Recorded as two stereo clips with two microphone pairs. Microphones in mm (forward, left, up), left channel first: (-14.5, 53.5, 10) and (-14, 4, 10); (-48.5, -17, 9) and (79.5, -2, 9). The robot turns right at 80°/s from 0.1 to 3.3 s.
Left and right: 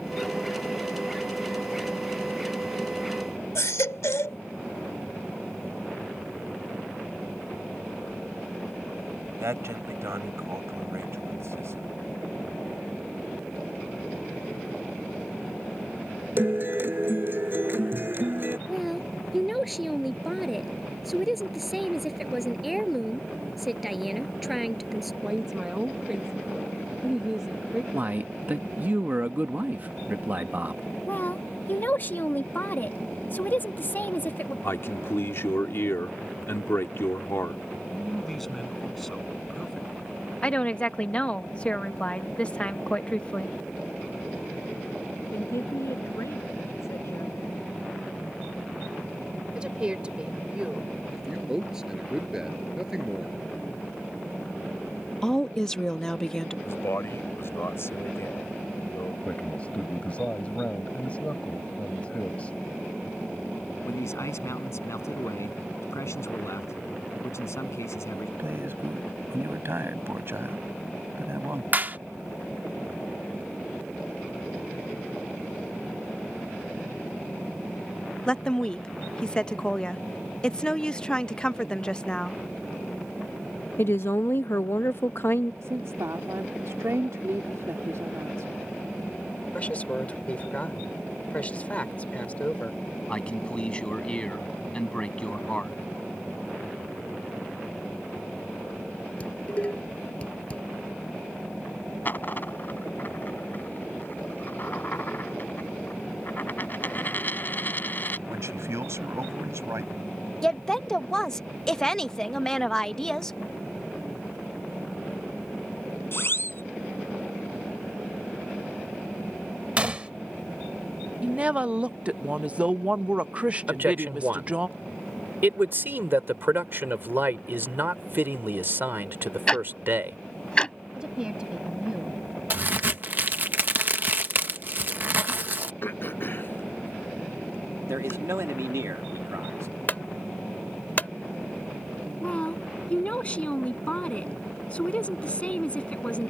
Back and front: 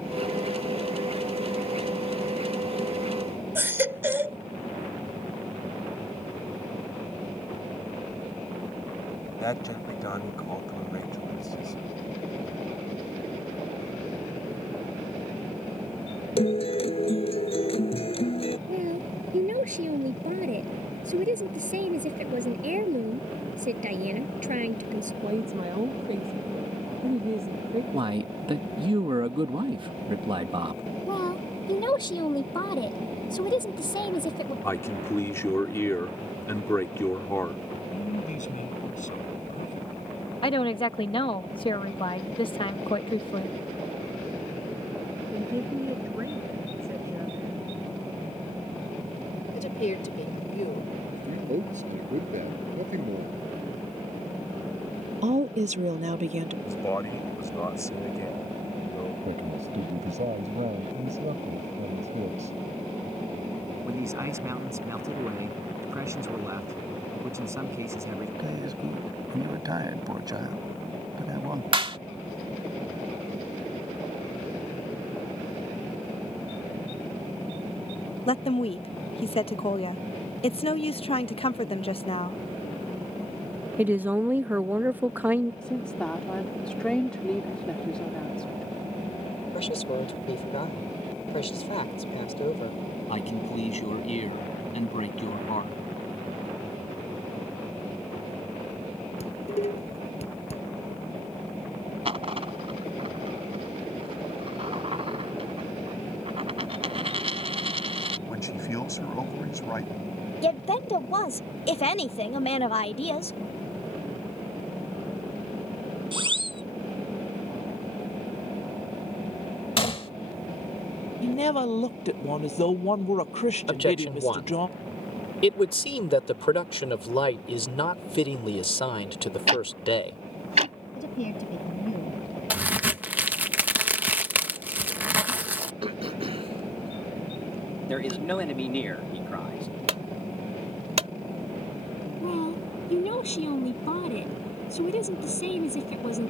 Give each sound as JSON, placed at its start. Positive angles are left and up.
{"t": 3.5, "sound": "a baby crying", "azimuth_deg": 80}
{"t": 9.4, "sound": "a man speaking", "azimuth_deg": -110}
{"t": 16.4, "sound": "a guitar", "azimuth_deg": -135}
{"t": 18.7, "sound": "a woman speaking", "azimuth_deg": 0}
{"t": 25.2, "sound": "a woman speaking", "azimuth_deg": -15}
{"t": 27.9, "sound": "a man speaking", "azimuth_deg": -40}
{"t": 31.1, "sound": "a woman speaking", "azimuth_deg": 135}
{"t": 34.6, "sound": "a man speaking", "azimuth_deg": 120}
{"t": 37.9, "sound": "a man speaking", "azimuth_deg": 175}
{"t": 40.4, "sound": "a woman speaking", "azimuth_deg": 150}
{"t": 45.3, "sound": "a woman speaking", "azimuth_deg": 75}
{"t": 49.5, "sound": "a woman speaking", "azimuth_deg": -160}
{"t": 51.1, "sound": "a man speaking", "azimuth_deg": -10}
{"t": 55.2, "sound": "a woman speaking", "azimuth_deg": 15}
{"t": 56.6, "sound": "a man speaking", "azimuth_deg": 120}
{"t": 59.2, "sound": "a man speaking", "azimuth_deg": 30}
{"t": 63.9, "sound": "a man speaking", "azimuth_deg": 75}
{"t": 68.4, "sound": "a man speaking", "azimuth_deg": -50}
{"t": 71.7, "sound": "a clap", "azimuth_deg": -40}
{"t": 78.3, "sound": "a woman speaking", "azimuth_deg": 160}
{"t": 83.8, "sound": "a woman speaking", "azimuth_deg": 80}
{"t": 85.6, "sound": "a woman speaking", "azimuth_deg": -90}
{"t": 89.5, "sound": "a man speaking", "azimuth_deg": 150}
{"t": 93.1, "sound": "a man speaking", "azimuth_deg": 160}
{"t": 99.2, "sound": "dishes clattering", "azimuth_deg": 155}
{"t": 102.0, "sound": "a dropped coin", "azimuth_deg": 45}
{"t": 108.3, "sound": "a man speaking", "azimuth_deg": -110}
{"t": 110.4, "sound": "a woman speaking", "azimuth_deg": 165}
{"t": 116.1, "sound": "a siren", "azimuth_deg": 55}
{"t": 119.8, "sound": "a gunshot", "azimuth_deg": -150}
{"t": 121.2, "sound": "a woman speaking", "azimuth_deg": -150}
{"t": 123.7, "sound": "a man speaking", "azimuth_deg": -130}
{"t": 129.5, "sound": "ticking", "azimuth_deg": 25}
{"t": 130.9, "sound": "a woman speaking", "azimuth_deg": -160}
{"t": 132.5, "sound": "a crack", "azimuth_deg": -65}
{"t": 135.8, "sound": "throat clearing", "azimuth_deg": 50}
{"t": 137.9, "sound": "a man speaking", "azimuth_deg": -95}
{"t": 139.9, "sound": "a clunk", "azimuth_deg": 40}
{"t": 142.2, "sound": "a woman speaking", "azimuth_deg": 155}